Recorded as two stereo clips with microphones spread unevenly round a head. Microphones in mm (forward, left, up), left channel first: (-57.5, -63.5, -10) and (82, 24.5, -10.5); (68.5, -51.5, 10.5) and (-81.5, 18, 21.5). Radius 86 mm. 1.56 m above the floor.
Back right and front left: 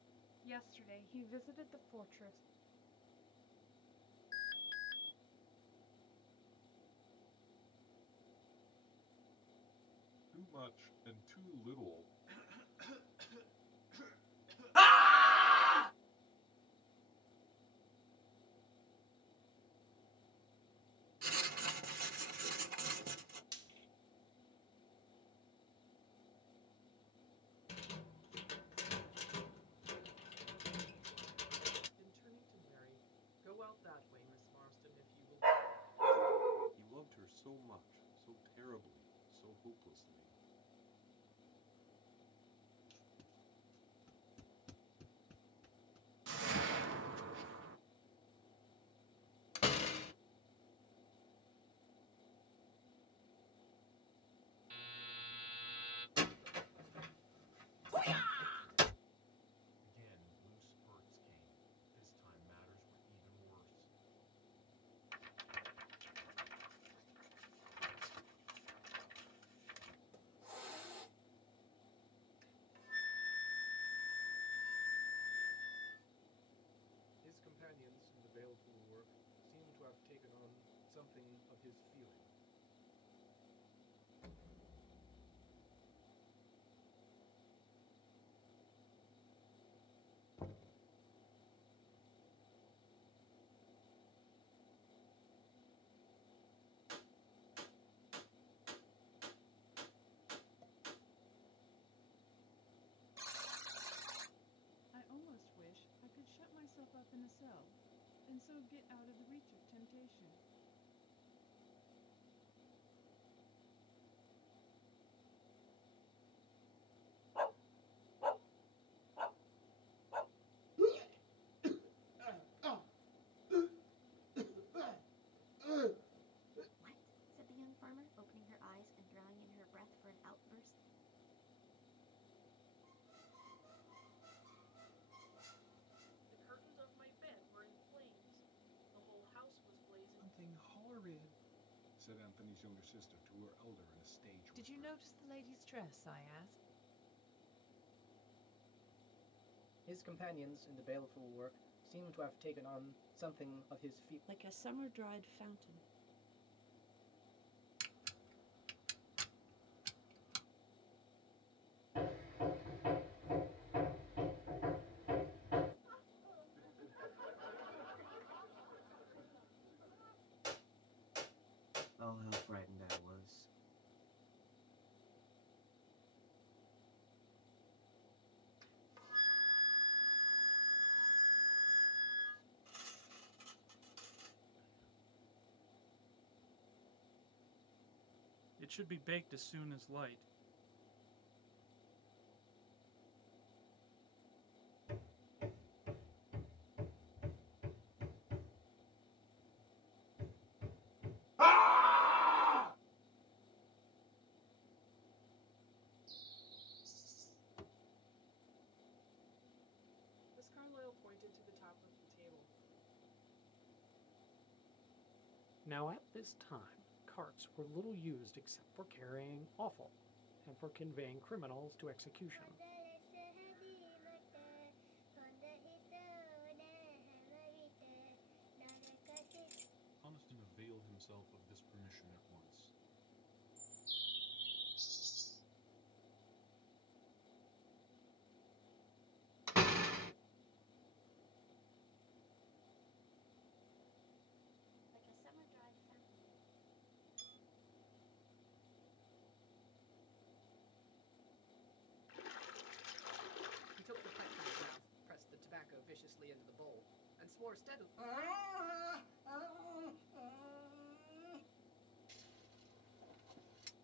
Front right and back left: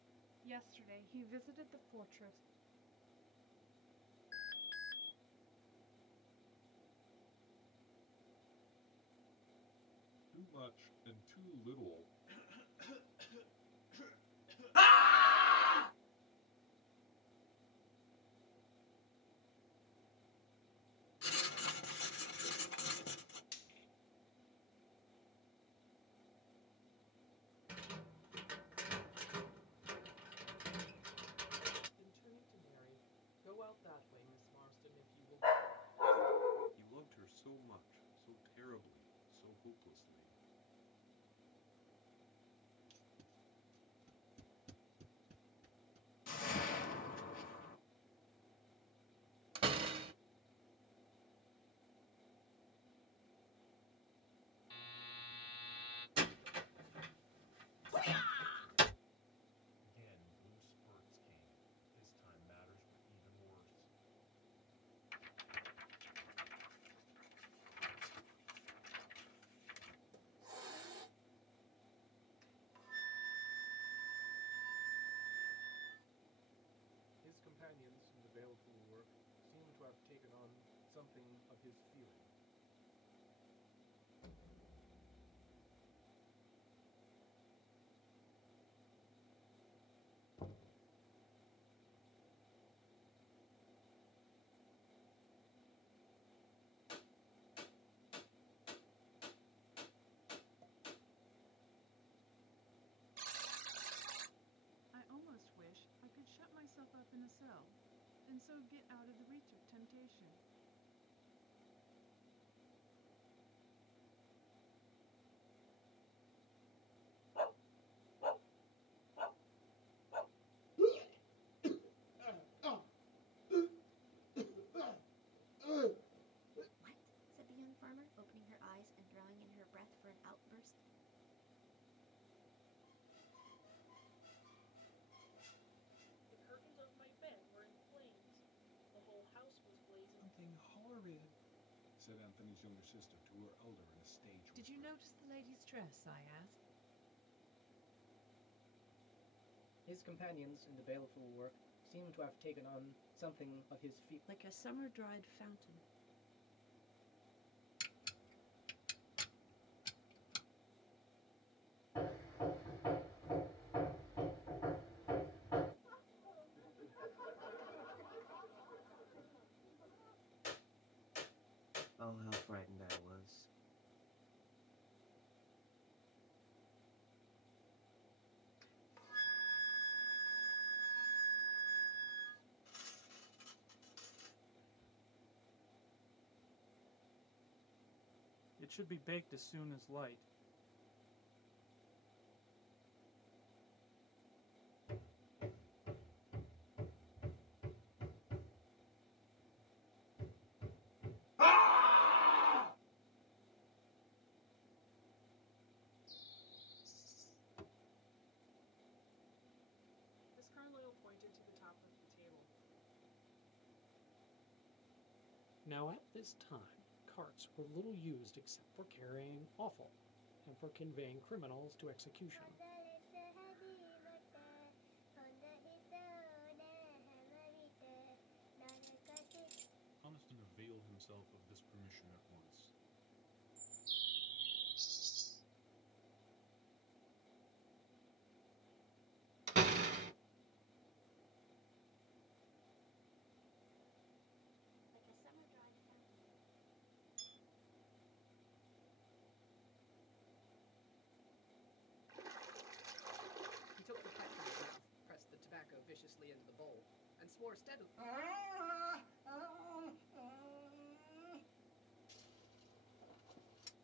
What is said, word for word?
Yesterday he visited the fortress. Too much and too little. Ah! Then turning to Mary, "Go out that way, Miss Marston, if you will." He loved her so much, so terribly, so hopelessly. Again, blue spurts came, but this time matters were even worse. His companions in the baleful work seemed to have taken on something of his feeling. I almost wish I could shut myself up in a cell, and so get out of the reach of temptation. What? Said the young farmer, opening her eyes and drawing in her breath for an outburst. The curtains of my bed were in flames. The whole house was blazing. Something horrid, said Anthony's younger sister to her elder in a stage whisper. Did you notice the lady's dress, I asked? His companions in the baleful work seemed to have taken on something of his feet. Like a summer-dried fountain. Oh, how frightened I was. It should be baked as soon as light. Miss Carlyle pointed to the top of the table. Now at this time, carts were little used except for carrying offal and for conveying criminals to execution. Coniston availed himself of this permission at once. Like a summer-dried fountain. He took the pipe from his mouth, pressed the tobacco viciously into the bowl, and swore steadily.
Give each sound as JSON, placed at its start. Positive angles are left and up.
{"t": 0.4, "sound": "a woman speaking", "azimuth_deg": -160, "distance_m": 0.7}
{"t": 4.3, "sound": "an alarm", "azimuth_deg": -95, "distance_m": 0.5}
{"t": 10.3, "sound": "a man speaking", "azimuth_deg": -55, "distance_m": 0.9}
{"t": 12.3, "sound": "a cough", "azimuth_deg": 25, "distance_m": 1.3}
{"t": 14.8, "sound": "a scream", "azimuth_deg": -55, "distance_m": 0.9}
{"t": 21.2, "sound": "writing", "azimuth_deg": 5, "distance_m": 1.0}
{"t": 23.5, "sound": "frying", "azimuth_deg": -25, "distance_m": 1.0}
{"t": 27.7, "sound": "a rattle", "azimuth_deg": -130, "distance_m": 0.8}
{"t": 32.0, "sound": "a woman speaking", "azimuth_deg": 35, "distance_m": 1.5}
{"t": 35.4, "sound": "a dog barking", "azimuth_deg": 40, "distance_m": 1.8}
{"t": 36.8, "sound": "a man speaking", "azimuth_deg": -30, "distance_m": 0.7}
{"t": 42.9, "sound": "tape being pulled", "azimuth_deg": 115, "distance_m": 1.2}
{"t": 46.3, "sound": "a whoosh", "azimuth_deg": 20, "distance_m": 0.7}
{"t": 49.5, "sound": "a door slam", "azimuth_deg": -175, "distance_m": 0.6}
{"t": 54.7, "sound": "a buzzer", "azimuth_deg": 35, "distance_m": 1.7}
{"t": 56.2, "sound": "a door slam", "azimuth_deg": 95, "distance_m": 1.0}
{"t": 57.9, "sound": "a shout", "azimuth_deg": -45, "distance_m": 0.5}
{"t": 59.8, "sound": "a man speaking", "azimuth_deg": 40, "distance_m": 1.4}
{"t": 65.1, "sound": "a rattle", "azimuth_deg": -30, "distance_m": 1.5}
{"t": 70.0, "sound": "a hiss", "azimuth_deg": 110, "distance_m": 1.0}
{"t": 72.4, "sound": "a flute", "azimuth_deg": 70, "distance_m": 1.3}
{"t": 77.2, "sound": "a man speaking", "azimuth_deg": 75, "distance_m": 1.3}
{"t": 84.2, "sound": "an explosion", "azimuth_deg": -80, "distance_m": 0.8}
{"t": 90.4, "sound": "knocking", "azimuth_deg": -85, "distance_m": 0.5}
{"t": 96.9, "sound": "a gunshot", "azimuth_deg": 40, "distance_m": 0.8}
{"t": 100.6, "sound": "a pop", "azimuth_deg": 135, "distance_m": 0.8}
{"t": 103.2, "sound": "a buzzer", "azimuth_deg": 105, "distance_m": 0.6}
{"t": 104.9, "sound": "a woman speaking", "azimuth_deg": 155, "distance_m": 0.6}
{"t": 117.3, "sound": "a dog barking", "azimuth_deg": -55, "distance_m": 1.3}
{"t": 120.8, "sound": "a shout", "azimuth_deg": 25, "distance_m": 0.9}
{"t": 126.8, "sound": "a woman speaking", "azimuth_deg": 110, "distance_m": 1.0}
{"t": 132.8, "sound": "a squeak", "azimuth_deg": -25, "distance_m": 1.4}
{"t": 136.3, "sound": "a woman speaking", "azimuth_deg": 35, "distance_m": 1.3}
{"t": 140.2, "sound": "a man speaking", "azimuth_deg": 35, "distance_m": 1.6}
{"t": 144.6, "sound": "a woman speaking", "azimuth_deg": 125, "distance_m": 0.7}
{"t": 149.9, "sound": "a man speaking", "azimuth_deg": -60, "distance_m": 0.8}
{"t": 154.3, "sound": "a woman speaking", "azimuth_deg": -5, "distance_m": 0.6}
{"t": 157.8, "sound": "a camera shutter", "azimuth_deg": 40, "distance_m": 1.0}
{"t": 161.9, "sound": "hammering", "azimuth_deg": 50, "distance_m": 1.7}
{"t": 165.8, "sound": "laughter", "azimuth_deg": 50, "distance_m": 1.2}
{"t": 170.4, "sound": "a gunshot", "azimuth_deg": -15, "distance_m": 1.5}
{"t": 172.0, "sound": "a man speaking", "azimuth_deg": 60, "distance_m": 0.9}
{"t": 178.6, "sound": "a flute", "azimuth_deg": 35, "distance_m": 1.3}
{"t": 182.7, "sound": "cutlery clinking", "azimuth_deg": -10, "distance_m": 1.3}
{"t": 184.6, "sound": "whispering", "azimuth_deg": 45, "distance_m": 1.4}
{"t": 188.6, "sound": "a man speaking", "azimuth_deg": 50, "distance_m": 0.5}
{"t": 194.9, "sound": "hammering", "azimuth_deg": 30, "distance_m": 1.8}
{"t": 201.4, "sound": "a scream", "azimuth_deg": -50, "distance_m": 0.7}
{"t": 206.1, "sound": "a bird", "azimuth_deg": 50, "distance_m": 0.7}
{"t": 207.6, "sound": "a thud", "azimuth_deg": -95, "distance_m": 1.2}
{"t": 210.4, "sound": "a woman speaking", "azimuth_deg": -15, "distance_m": 0.9}
{"t": 215.7, "sound": "a man speaking", "azimuth_deg": -70, "distance_m": 0.6}
{"t": 222.3, "sound": "singing", "azimuth_deg": 55, "distance_m": 0.8}
{"t": 228.7, "sound": "keys jangling", "azimuth_deg": 105, "distance_m": 0.6}
{"t": 230.0, "sound": "a man speaking", "azimuth_deg": 100, "distance_m": 1.2}
{"t": 233.6, "sound": "a bird", "azimuth_deg": 110, "distance_m": 0.6}
{"t": 239.5, "sound": "a door slam", "azimuth_deg": 105, "distance_m": 1.1}
{"t": 244.9, "sound": "a woman speaking", "azimuth_deg": 95, "distance_m": 1.1}
{"t": 247.2, "sound": "a bell", "azimuth_deg": 95, "distance_m": 0.8}
{"t": 252.1, "sound": "a splash", "azimuth_deg": -135, "distance_m": 0.5}
{"t": 253.8, "sound": "a man speaking", "azimuth_deg": 10, "distance_m": 0.9}
{"t": 258.0, "sound": "crying", "azimuth_deg": 80, "distance_m": 1.7}
{"t": 262.1, "sound": "scissors", "azimuth_deg": 45, "distance_m": 1.3}